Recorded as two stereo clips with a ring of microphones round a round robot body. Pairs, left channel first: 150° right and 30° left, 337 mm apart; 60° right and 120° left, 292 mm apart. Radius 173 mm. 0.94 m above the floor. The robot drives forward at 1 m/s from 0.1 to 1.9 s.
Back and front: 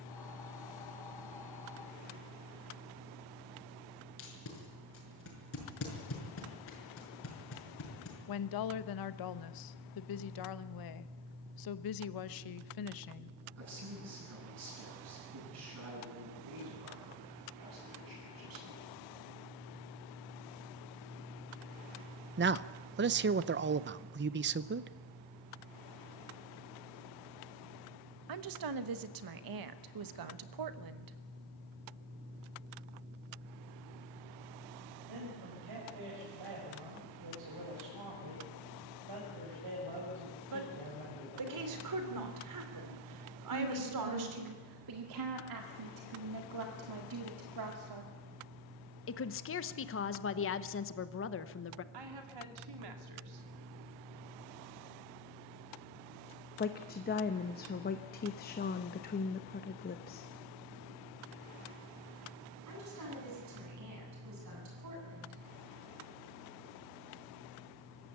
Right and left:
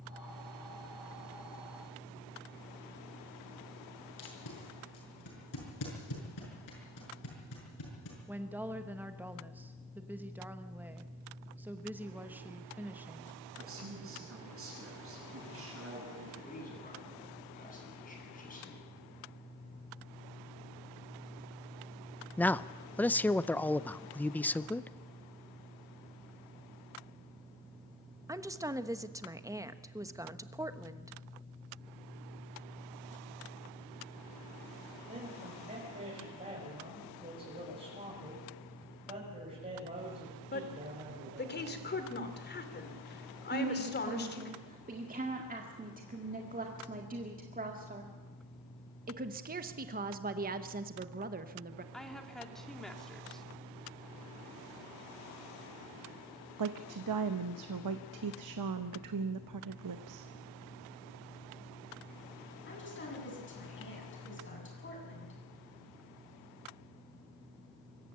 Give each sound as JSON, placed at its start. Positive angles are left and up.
{"t": 4.2, "sound": "tape being pulled", "azimuth_deg": -95, "distance_m": 6.5}
{"t": 8.3, "sound": "a woman speaking", "azimuth_deg": -155, "distance_m": 0.9}
{"t": 13.6, "sound": "a man speaking", "azimuth_deg": 75, "distance_m": 10.0}
{"t": 16.4, "sound": "a man speaking", "azimuth_deg": 0, "distance_m": 9.5}
{"t": 22.4, "sound": "a man speaking", "azimuth_deg": 20, "distance_m": 0.6}
{"t": 28.3, "sound": "a woman speaking", "azimuth_deg": 40, "distance_m": 1.2}
{"t": 35.1, "sound": "a man speaking", "azimuth_deg": 55, "distance_m": 6.5}
{"t": 40.5, "sound": "a woman speaking", "azimuth_deg": -5, "distance_m": 3.0}
{"t": 43.5, "sound": "a woman speaking", "azimuth_deg": 60, "distance_m": 1.9}
{"t": 49.1, "sound": "a woman speaking", "azimuth_deg": 170, "distance_m": 1.1}
{"t": 51.9, "sound": "a woman speaking", "azimuth_deg": 30, "distance_m": 3.0}
{"t": 56.6, "sound": "a woman speaking", "azimuth_deg": 145, "distance_m": 0.8}
{"t": 62.7, "sound": "a woman speaking", "azimuth_deg": -10, "distance_m": 9.0}